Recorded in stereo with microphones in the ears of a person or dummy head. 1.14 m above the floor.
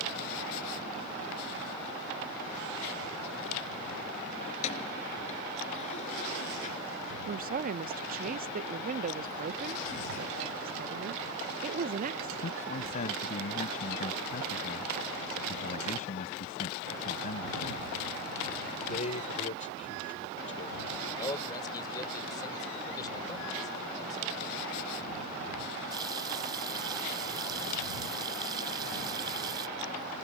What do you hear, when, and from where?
4.5 s keys jangling: 45° left (ahead or behind); by 7.2 s 50° left (ahead or behind)
7.3 s a woman speaking: 50° right (ahead or behind)
12.4 s a man speaking: 40° left (ahead or behind)
18.8 s a man speaking: 35° left (ahead or behind)
21.2 s a man speaking: 30° left (ahead or behind)
25.9 s a running tap: 20° right (ahead or behind)